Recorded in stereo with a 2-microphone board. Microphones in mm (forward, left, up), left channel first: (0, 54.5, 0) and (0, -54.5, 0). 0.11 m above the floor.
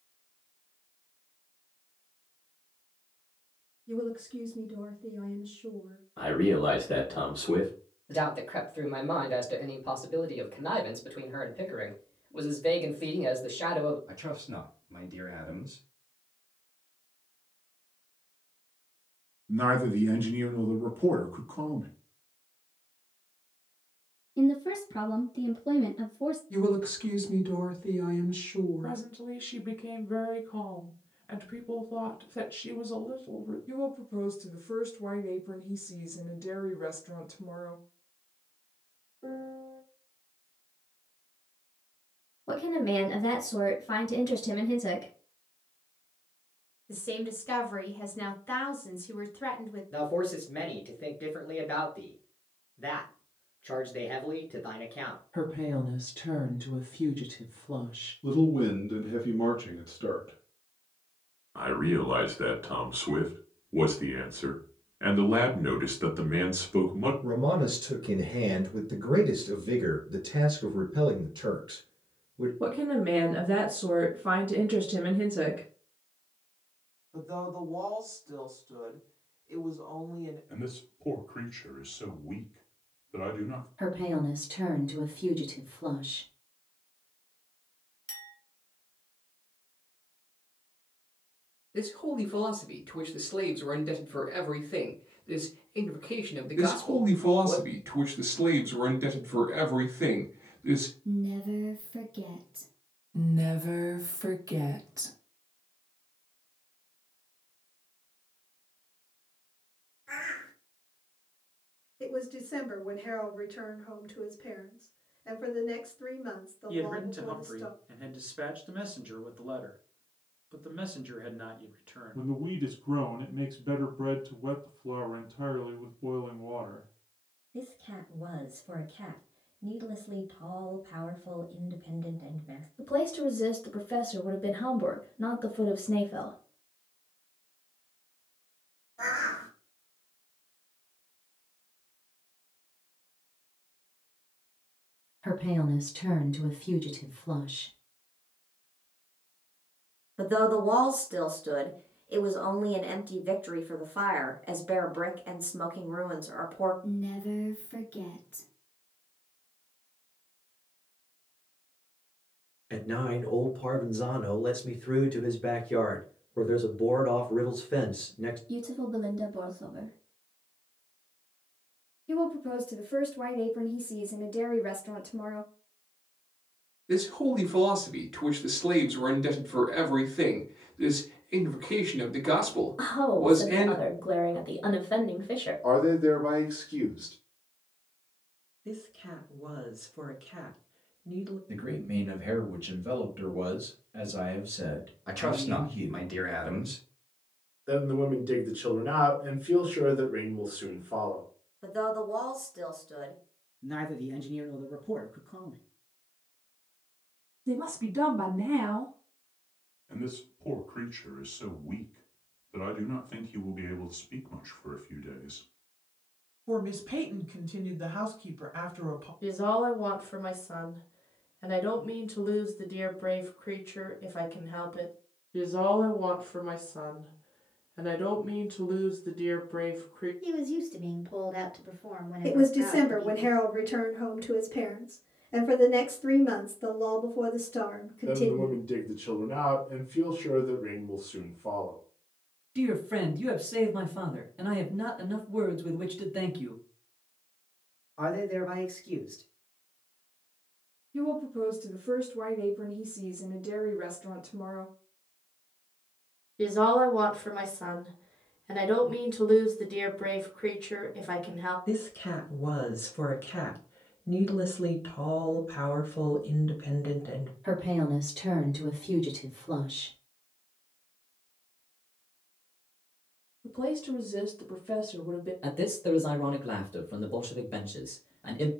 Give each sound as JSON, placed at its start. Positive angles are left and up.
{"t": 3.9, "sound": "a woman speaking", "side_deg": -10, "distance_m": 1.3}
{"t": 6.2, "sound": "a man speaking", "side_deg": 20, "distance_m": 2.0}
{"t": 8.1, "sound": "a man speaking", "side_deg": 15, "distance_m": 2.5}
{"t": 14.1, "sound": "a man speaking", "side_deg": -35, "distance_m": 1.6}
{"t": 19.5, "sound": "a man speaking", "side_deg": -20, "distance_m": 1.1}
{"t": 24.4, "sound": "a woman speaking", "side_deg": 35, "distance_m": 2.0}
{"t": 26.5, "sound": "a woman speaking", "side_deg": 15, "distance_m": 1.9}
{"t": 28.8, "sound": "a woman speaking", "side_deg": 20, "distance_m": 1.3}
{"t": 33.7, "sound": "a woman speaking", "side_deg": 25, "distance_m": 1.2}
{"t": 39.2, "sound": "a piano", "side_deg": 15, "distance_m": 2.0}
{"t": 42.5, "sound": "a woman speaking", "side_deg": 35, "distance_m": 1.3}
{"t": 46.9, "sound": "a woman speaking", "side_deg": 20, "distance_m": 1.1}
{"t": 49.9, "sound": "a man speaking", "side_deg": 15, "distance_m": 1.2}
{"t": 55.3, "sound": "a woman speaking", "side_deg": 20, "distance_m": 1.5}
{"t": 58.2, "sound": "a man speaking", "side_deg": 30, "distance_m": 2.5}
{"t": 61.5, "sound": "a man speaking", "side_deg": -20, "distance_m": 1.1}
{"t": 67.2, "sound": "a man speaking", "side_deg": -45, "distance_m": 1.7}
{"t": 72.6, "sound": "a woman speaking", "side_deg": -15, "distance_m": 1.1}
{"t": 77.1, "sound": "a woman speaking", "side_deg": -25, "distance_m": 1.6}
{"t": 80.5, "sound": "a man speaking", "side_deg": 0, "distance_m": 1.9}
{"t": 83.8, "sound": "a woman speaking", "side_deg": -15, "distance_m": 1.4}
{"t": 88.1, "sound": "a clink", "side_deg": 40, "distance_m": 1.2}
{"t": 91.7, "sound": "a man speaking", "side_deg": 20, "distance_m": 1.3}
{"t": 96.6, "sound": "a man speaking", "side_deg": -20, "distance_m": 1.4}
{"t": 101.0, "sound": "a woman speaking", "side_deg": -45, "distance_m": 1.9}
{"t": 103.1, "sound": "a woman speaking", "side_deg": -30, "distance_m": 1.3}
{"t": 110.1, "sound": "a bird", "side_deg": 5, "distance_m": 1.1}
{"t": 112.0, "sound": "a woman speaking", "side_deg": 10, "distance_m": 1.3}
{"t": 116.7, "sound": "a man speaking", "side_deg": -10, "distance_m": 1.1}
{"t": 122.1, "sound": "a man speaking", "side_deg": -40, "distance_m": 1.5}
{"t": 127.5, "sound": "a woman speaking", "side_deg": -25, "distance_m": 1.9}
{"t": 132.8, "sound": "a woman speaking", "side_deg": 20, "distance_m": 1.3}
{"t": 139.0, "sound": "a bird", "side_deg": 25, "distance_m": 2.0}
{"t": 145.2, "sound": "a woman speaking", "side_deg": 15, "distance_m": 1.4}
{"t": 150.2, "sound": "a woman speaking", "side_deg": -15, "distance_m": 1.1}
{"t": 156.8, "sound": "a woman speaking", "side_deg": 20, "distance_m": 1.5}
{"t": 162.7, "sound": "a man speaking", "side_deg": 10, "distance_m": 1.6}
{"t": 168.5, "sound": "a woman speaking", "side_deg": -40, "distance_m": 2.0}
{"t": 172.1, "sound": "a woman speaking", "side_deg": 15, "distance_m": 1.6}
{"t": 176.9, "sound": "a man speaking", "side_deg": -5, "distance_m": 1.8}
{"t": 182.8, "sound": "a woman speaking", "side_deg": 20, "distance_m": 1.1}
{"t": 185.6, "sound": "a man speaking", "side_deg": -10, "distance_m": 1.7}
{"t": 188.7, "sound": "a woman speaking", "side_deg": 0, "distance_m": 1.2}
{"t": 191.5, "sound": "a man speaking", "side_deg": -25, "distance_m": 1.7}
{"t": 195.1, "sound": "a man speaking", "side_deg": 0, "distance_m": 1.4}
{"t": 197.7, "sound": "a man speaking", "side_deg": -15, "distance_m": 1.4}
{"t": 201.6, "sound": "a woman speaking", "side_deg": 0, "distance_m": 1.4}
{"t": 203.6, "sound": "a man speaking", "side_deg": 5, "distance_m": 1.7}
{"t": 207.5, "sound": "a woman speaking", "side_deg": -25, "distance_m": 1.5}
{"t": 209.9, "sound": "a man speaking", "side_deg": 10, "distance_m": 2.5}
{"t": 216.5, "sound": "a woman speaking", "side_deg": -25, "distance_m": 1.9}
{"t": 219.2, "sound": "a woman speaking", "side_deg": 25, "distance_m": 1.2}
{"t": 225.3, "sound": "a woman speaking", "side_deg": 10, "distance_m": 1.3}
{"t": 230.2, "sound": "a woman speaking", "side_deg": -10, "distance_m": 1.4}
{"t": 232.2, "sound": "a woman speaking", "side_deg": 20, "distance_m": 2.5}
{"t": 238.1, "sound": "a man speaking", "side_deg": 15, "distance_m": 1.9}
{"t": 242.6, "sound": "a man speaking", "side_deg": -15, "distance_m": 2.0}
{"t": 248.0, "sound": "a man speaking", "side_deg": 15, "distance_m": 2.0}
{"t": 250.9, "sound": "a woman speaking", "side_deg": -10, "distance_m": 1.3}
{"t": 256.4, "sound": "a woman speaking", "side_deg": 10, "distance_m": 1.4}
{"t": 261.7, "sound": "a woman speaking", "side_deg": 20, "distance_m": 1.1}
{"t": 267.4, "sound": "a woman speaking", "side_deg": -5, "distance_m": 1.7}
{"t": 273.4, "sound": "a woman speaking", "side_deg": 20, "distance_m": 1.8}
{"t": 275.4, "sound": "a man speaking", "side_deg": 20, "distance_m": 1.8}